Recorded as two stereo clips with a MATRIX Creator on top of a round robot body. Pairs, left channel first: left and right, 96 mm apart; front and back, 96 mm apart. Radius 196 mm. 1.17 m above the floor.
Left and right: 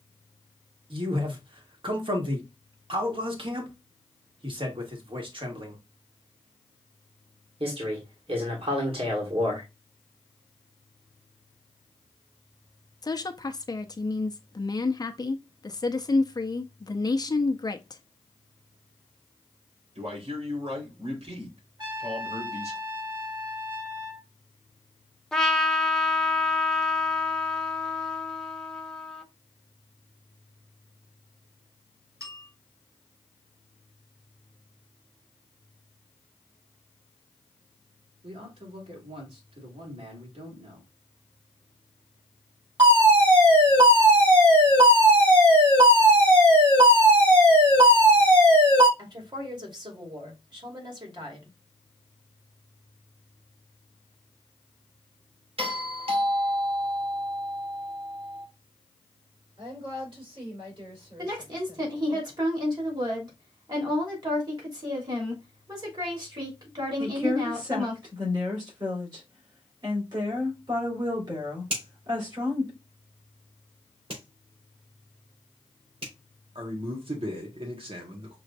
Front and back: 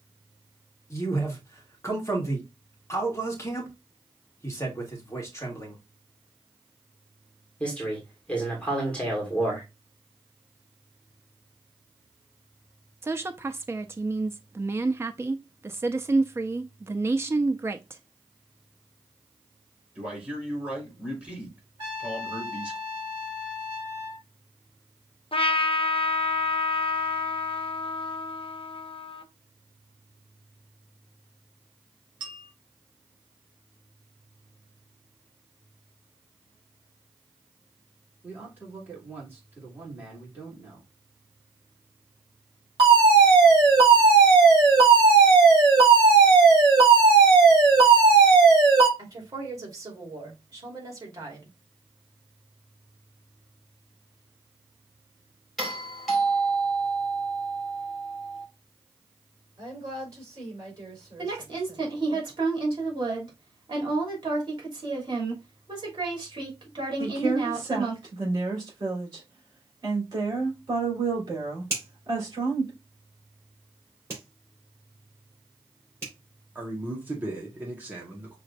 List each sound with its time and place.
0.9 s a man speaking: 60° right, 1.6 m
7.6 s a man speaking: 80° right, 1.9 m
13.0 s a woman speaking: 120° left, 0.7 m
19.9 s a man speaking: 105° right, 4 m
21.8 s a trumpet: 140° right, 2.5 m
25.3 s a trumpet: 5° left, 0.9 m
32.2 s a bell: 140° right, 4 m
38.2 s a man speaking: 110° right, 3 m
42.8 s a fire alarm: 135° right, 4.5 m
49.0 s a woman speaking: 130° right, 2.5 m
55.6 s a doorbell: 90° right, 2.5 m
59.6 s a woman speaking: 125° right, 4 m
61.2 s a woman speaking: 135° right, 2.5 m
67.0 s a woman speaking: 130° right, 3.5 m
71.7 s a finger snap: 115° right, 4 m
76.5 s a man speaking: 110° right, 1.5 m